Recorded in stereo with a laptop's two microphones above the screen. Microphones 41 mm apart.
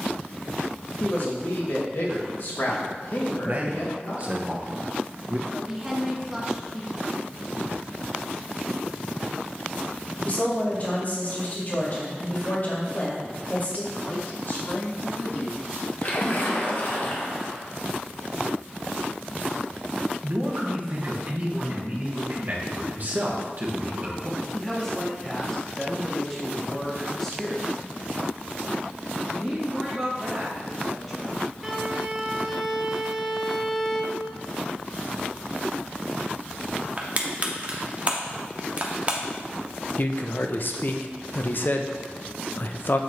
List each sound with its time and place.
1.0 s a man speaking: 60° left (ahead or behind), 1.7 m
3.4 s a man speaking: 35° right (ahead or behind), 1.1 m
5.5 s a woman speaking: 10° right (ahead or behind), 1.1 m
10.2 s a woman speaking: 45° left (ahead or behind), 1.9 m
13.9 s a man speaking: 70° left (ahead or behind), 2 m
16.0 s a splash: 45° left (ahead or behind), 0.9 m
20.2 s a man speaking: 45° right (ahead or behind), 1.1 m
24.4 s a man speaking: 10° left (ahead or behind), 0.9 m
29.3 s a woman speaking: centre (ahead or behind), 1.4 m
31.6 s a violin: centre (ahead or behind), 0.9 m
37.0 s crushing: 35° right (ahead or behind), 0.7 m
40.0 s a man speaking: 55° left (ahead or behind), 0.6 m